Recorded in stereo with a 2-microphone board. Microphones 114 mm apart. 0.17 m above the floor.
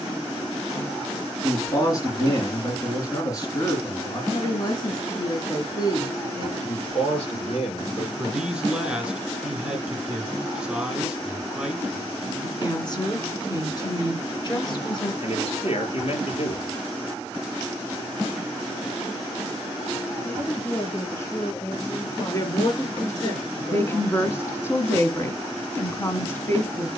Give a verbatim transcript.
He was paused again, but there was not a skirt unlocked. He paused again, but for these last, he had to give size and height. Answer came to me just as I... And it was clear he meant to do it. They conversed till daybreak and promised faithfully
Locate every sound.
1.4 s a man speaking: 30° left (ahead or behind), 2.5 m
4.3 s a woman speaking: 35° left (ahead or behind), 1.9 m
6.7 s a man speaking: 60° left (ahead or behind), 5 m
8.2 s a man speaking: 10° right (ahead or behind), 1.7 m
12.4 s a woman speaking: 40° left (ahead or behind), 2 m
15.2 s a man speaking: 60° left (ahead or behind), 3.5 m
20.2 s a woman speaking: 25° left (ahead or behind), 3.5 m
22.3 s a man speaking: 35° left (ahead or behind), 3 m
23.7 s a woman speaking: 20° left (ahead or behind), 1.2 m